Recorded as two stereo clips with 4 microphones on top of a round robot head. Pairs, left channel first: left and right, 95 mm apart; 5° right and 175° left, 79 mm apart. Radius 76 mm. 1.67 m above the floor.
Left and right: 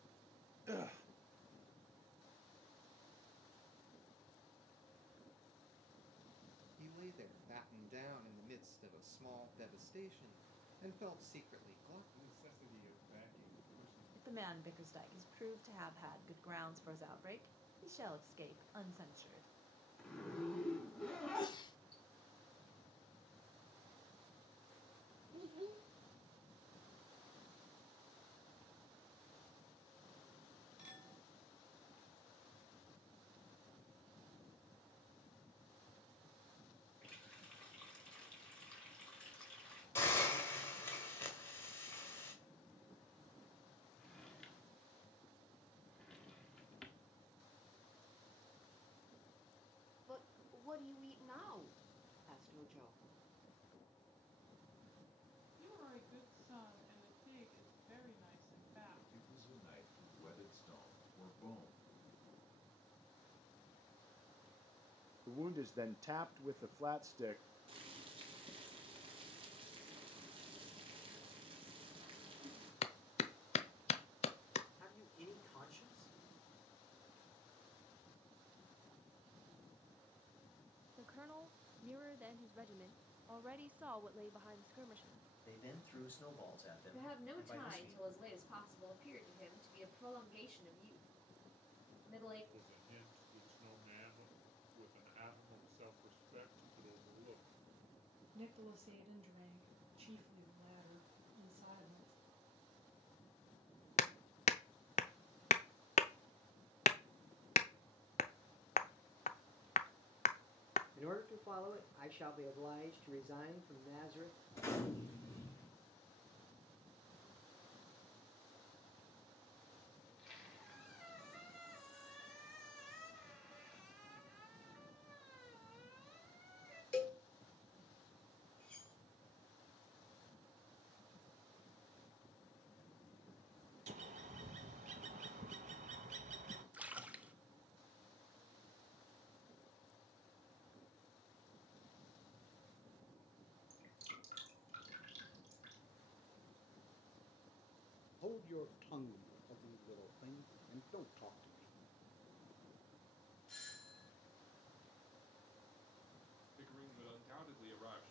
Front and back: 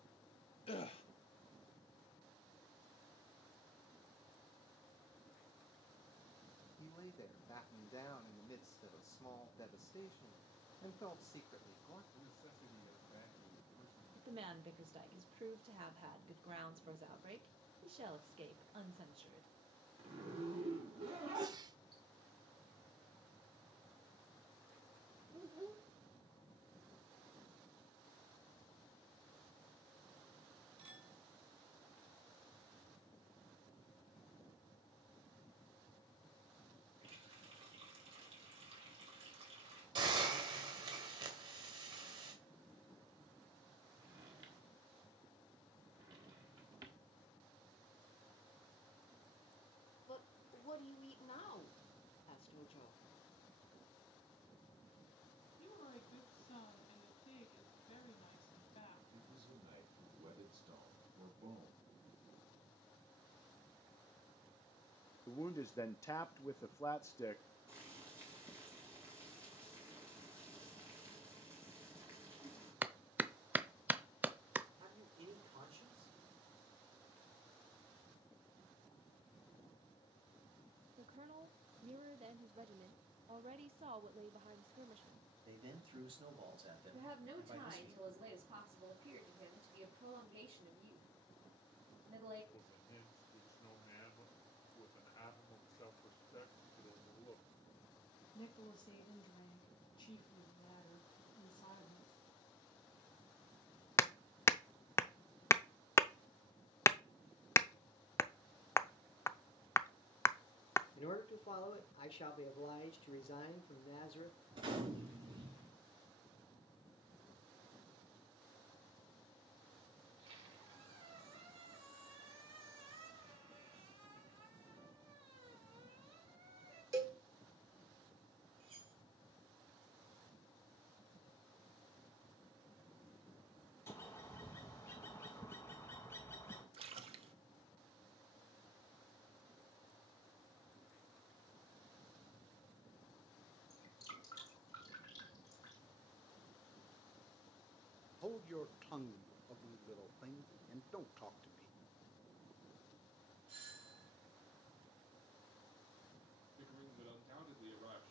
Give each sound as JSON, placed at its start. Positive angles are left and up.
{"t": 0.7, "sound": "a gasp", "azimuth_deg": -20, "distance_m": 0.7}
{"t": 6.8, "sound": "a man speaking", "azimuth_deg": -70, "distance_m": 1.3}
{"t": 12.1, "sound": "a man speaking", "azimuth_deg": -65, "distance_m": 2.5}
{"t": 14.2, "sound": "a woman speaking", "azimuth_deg": -155, "distance_m": 1.5}
{"t": 20.0, "sound": "a zipper", "azimuth_deg": 175, "distance_m": 5.0}
{"t": 21.4, "sound": "a sneeze", "azimuth_deg": 135, "distance_m": 0.9}
{"t": 25.3, "sound": "a child speaking", "azimuth_deg": -115, "distance_m": 0.6}
{"t": 30.8, "sound": "a clink", "azimuth_deg": -170, "distance_m": 3.5}
{"t": 37.0, "sound": "a running tap", "azimuth_deg": 170, "distance_m": 4.5}
{"t": 40.0, "sound": "a hiss", "azimuth_deg": 155, "distance_m": 2.5}
{"t": 43.9, "sound": "a drawer", "azimuth_deg": 170, "distance_m": 1.4}
{"t": 50.1, "sound": "a woman speaking", "azimuth_deg": -5, "distance_m": 1.1}
{"t": 55.6, "sound": "a woman speaking", "azimuth_deg": -15, "distance_m": 2.5}
{"t": 59.1, "sound": "a man speaking", "azimuth_deg": 155, "distance_m": 4.0}
{"t": 65.3, "sound": "a man speaking", "azimuth_deg": -45, "distance_m": 0.5}
{"t": 67.7, "sound": "boiling", "azimuth_deg": -115, "distance_m": 1.7}
{"t": 72.8, "sound": "a clap", "azimuth_deg": 105, "distance_m": 0.7}
{"t": 74.8, "sound": "a man speaking", "azimuth_deg": 175, "distance_m": 5.5}
{"t": 81.0, "sound": "a woman speaking", "azimuth_deg": -165, "distance_m": 0.6}
{"t": 85.5, "sound": "a man speaking", "azimuth_deg": 160, "distance_m": 4.0}
{"t": 86.9, "sound": "a woman speaking", "azimuth_deg": -170, "distance_m": 4.0}
{"t": 92.5, "sound": "a man speaking", "azimuth_deg": -60, "distance_m": 1.6}
{"t": 98.3, "sound": "a woman speaking", "azimuth_deg": -50, "distance_m": 2.5}
{"t": 104.0, "sound": "hammering", "azimuth_deg": 50, "distance_m": 0.5}
{"t": 111.0, "sound": "a man speaking", "azimuth_deg": -10, "distance_m": 1.2}
{"t": 114.5, "sound": "a gunshot", "azimuth_deg": 155, "distance_m": 4.5}
{"t": 120.0, "sound": "a squeak", "azimuth_deg": 175, "distance_m": 5.0}
{"t": 126.9, "sound": "a cowbell", "azimuth_deg": 160, "distance_m": 1.6}
{"t": 128.6, "sound": "cutlery clinking", "azimuth_deg": 170, "distance_m": 1.8}
{"t": 133.9, "sound": "a bird", "azimuth_deg": -75, "distance_m": 0.8}
{"t": 136.7, "sound": "a splash", "azimuth_deg": -165, "distance_m": 0.8}
{"t": 143.7, "sound": "dripping", "azimuth_deg": -70, "distance_m": 2.5}
{"t": 148.2, "sound": "a man speaking", "azimuth_deg": 85, "distance_m": 0.6}
{"t": 153.5, "sound": "a doorbell", "azimuth_deg": 175, "distance_m": 2.5}
{"t": 156.6, "sound": "a man speaking", "azimuth_deg": -170, "distance_m": 3.0}